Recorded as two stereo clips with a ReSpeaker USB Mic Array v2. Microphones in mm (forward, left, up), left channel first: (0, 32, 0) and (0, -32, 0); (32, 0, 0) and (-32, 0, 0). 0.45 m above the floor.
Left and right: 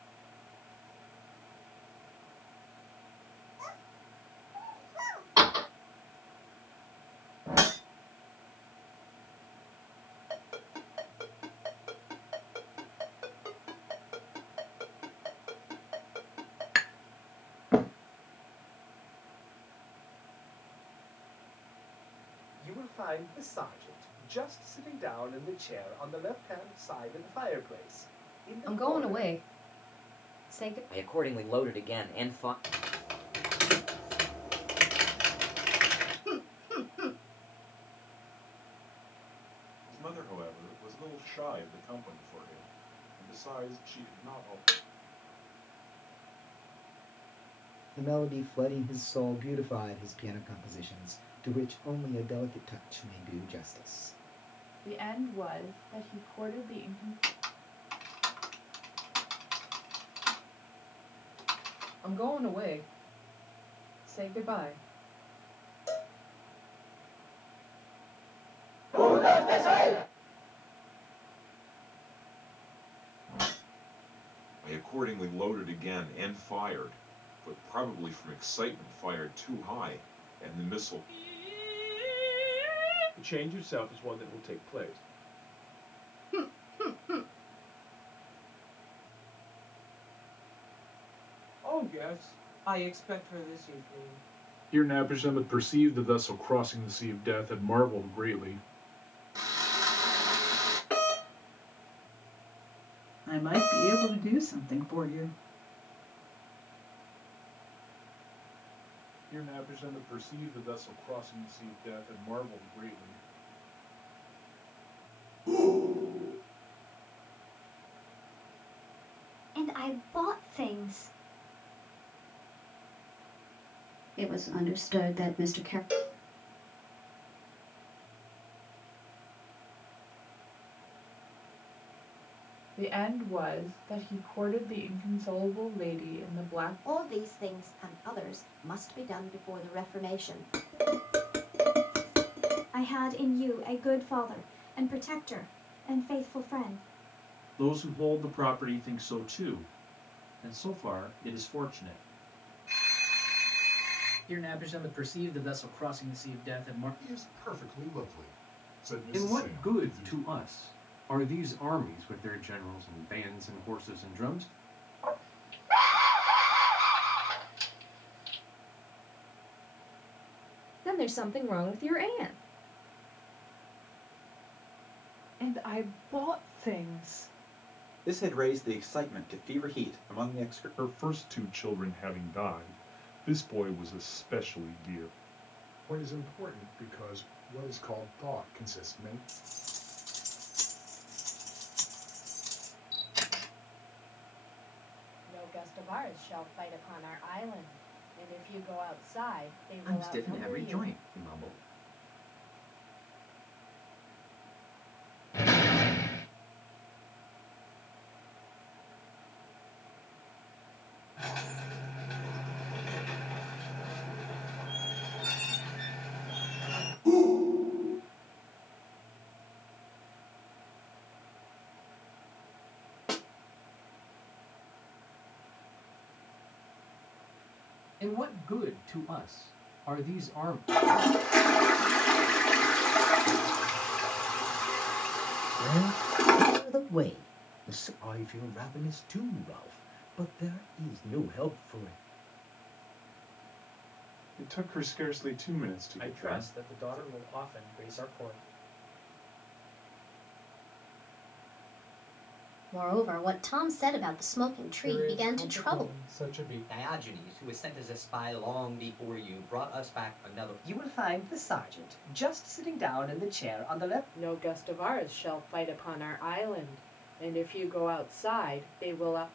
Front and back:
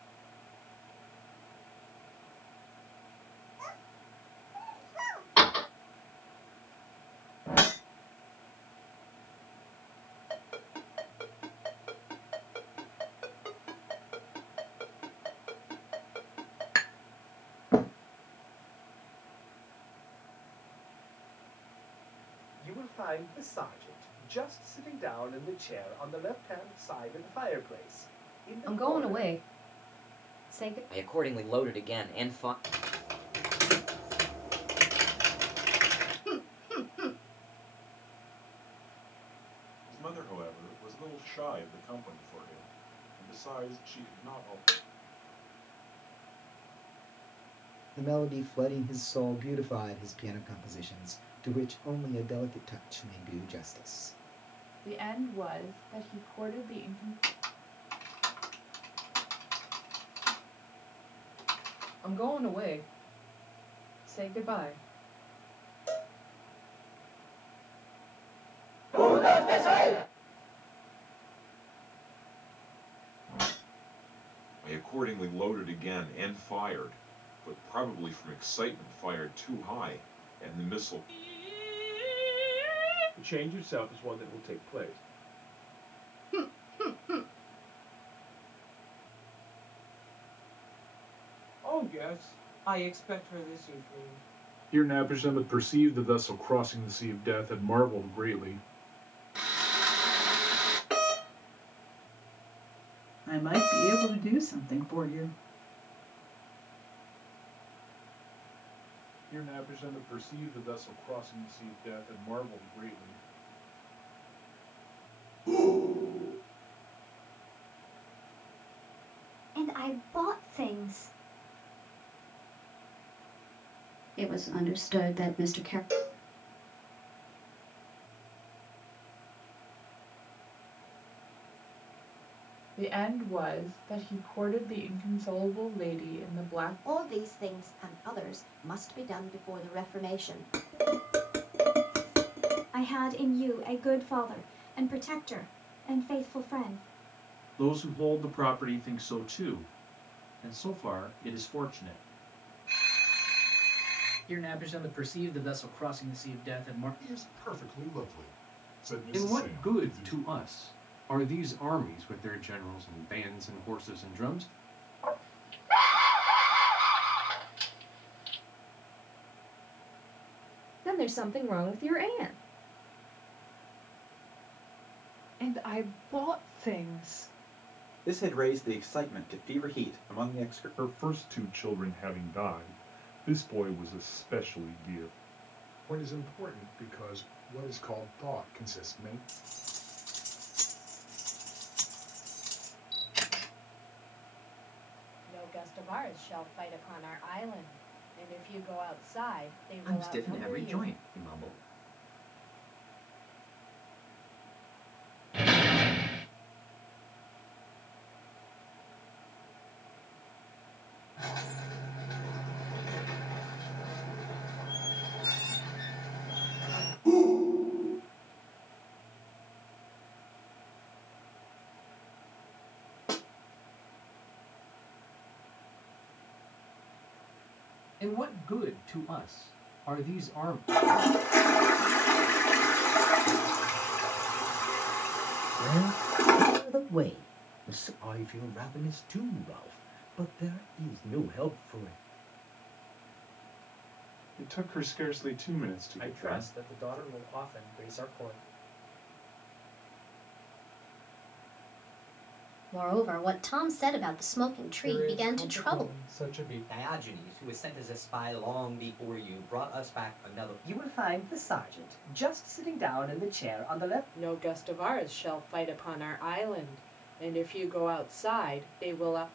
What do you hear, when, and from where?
3.6 s a child speaking: 70° right, 1.4 m; by 5.3 s 110° right, 0.7 m
5.4 s a door slam: 70° right, 2.5 m
7.5 s a whoosh: 55° right, 0.8 m
10.3 s a ringtone: 60° right, 1.7 m
16.8 s tapping: 5° right, 0.8 m
22.6 s a man speaking: 45° right, 2 m
28.7 s a woman speaking: 150° left, 1.0 m
30.9 s a man speaking: 75° left, 0.9 m
32.6 s typing on a keyboard: 160° right, 1.1 m
36.2 s laughter: 70° right, 1.5 m
39.9 s a man speaking: 80° right, 2.5 m
44.7 s a thud: 15° right, 0.9 m
48.0 s a man speaking: 80° left, 1.0 m
54.9 s a woman speaking: 110° left, 1.2 m
57.2 s typing on a keyboard: 15° right, 1.5 m
62.0 s a woman speaking: 90° right, 1.7 m
65.9 s a cowbell: 60° left, 0.8 m
68.9 s a shout: 40° right, 2.5 m
73.3 s a whoosh: 55° right, 3 m
74.6 s a man speaking: 60° right, 2 m
81.1 s singing: 75° right, 1.3 m
83.2 s a man speaking: 170° left, 0.8 m
86.3 s laughter: 125° right, 1.0 m
91.6 s a woman speaking: 50° right, 2.5 m
94.7 s a man speaking: 150° right, 0.9 m
99.3 s sawing: 105° right, 1.0 m
100.9 s a doorbell: 110° left, 1.4 m
103.3 s a woman speaking: 40° right, 2.5 m
109.3 s a man speaking: 55° right, 1.8 m
115.5 s a shout: 80° right, 2.5 m
119.5 s a woman speaking: 160° right, 1.5 m
124.2 s a woman speaking: 105° right, 1.8 m
125.9 s a cowbell: 150° right, 1.1 m
132.8 s a woman speaking: 90° right, 1.9 m
136.8 s a woman speaking: 125° left, 1.2 m
140.5 s dishes clattering: 140° right, 0.8 m
142.7 s a woman speaking: 50° left, 1.3 m
147.6 s a man speaking: 75° right, 2.5 m
152.7 s a phone ringing: 55° right, 1.9 m
154.3 s a man speaking: 75° right, 3 m
157.0 s a man speaking: 70° right, 3 m
159.1 s a man speaking: 100° right, 1.2 m
165.0 s a scream: 60° right, 2.5 m
170.8 s a woman speaking: 155° left, 0.8 m
175.4 s a woman speaking: 115° right, 1.3 m
178.1 s a man speaking: 40° right, 1.2 m
180.8 s a man speaking: 170° left, 0.9 m
185.9 s a man speaking: 70° right, 3 m
189.3 s keys jangling: 60° right, 2.5 m
192.9 s a camera shutter: 75° right, 2.5 m
195.3 s a woman speaking: 80° right, 1.9 m
199.8 s a man speaking: 80° right, 2.5 m
205.3 s a door slam: 100° left, 0.6 m
211.2 s a squeak: 5° left, 0.8 m
217.1 s a shout: 50° right, 2.5 m
223.1 s a snare drum: straight ahead, 0.9 m
228.0 s a man speaking: 50° right, 3 m
230.7 s a toilet flushing: 20° left, 0.7 m
235.6 s a man speaking: 150° left, 0.8 m
238.0 s a man speaking: 150° left, 0.8 m
244.4 s a man speaking: 50° right, 2.5 m
246.0 s a man speaking: 150° right, 1.5 m
252.7 s a woman speaking: 85° right, 1.7 m
254.8 s a man speaking: 60° right, 3 m
256.7 s a man speaking: 150° right, 1.5 m
260.6 s a man speaking: 170° right, 1.3 m
264.1 s a woman speaking: 80° left, 1.0 m